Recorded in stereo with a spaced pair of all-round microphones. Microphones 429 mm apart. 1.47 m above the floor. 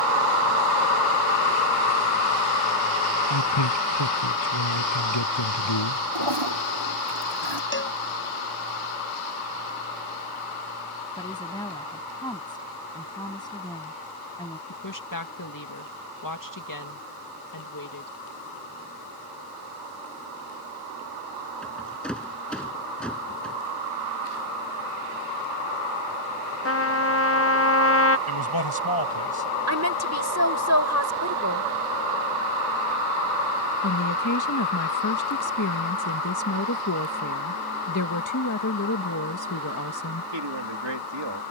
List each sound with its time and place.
3.3 s a man speaking: 70° left (ahead or behind)
6.2 s a toilet flushing: 75° right (ahead or behind)
7.7 s a cowbell: 25° left (ahead or behind)
11.2 s a woman speaking: 10° left (ahead or behind)
14.7 s a woman speaking: 45° left (ahead or behind)
21.6 s a rattle: centre (ahead or behind)
26.6 s a trumpet: 30° left (ahead or behind)
28.3 s a man speaking: 55° left (ahead or behind)
29.7 s a woman speaking: 35° right (ahead or behind)
33.8 s a woman speaking: 40° left (ahead or behind)
40.3 s a man speaking: 70° right (ahead or behind)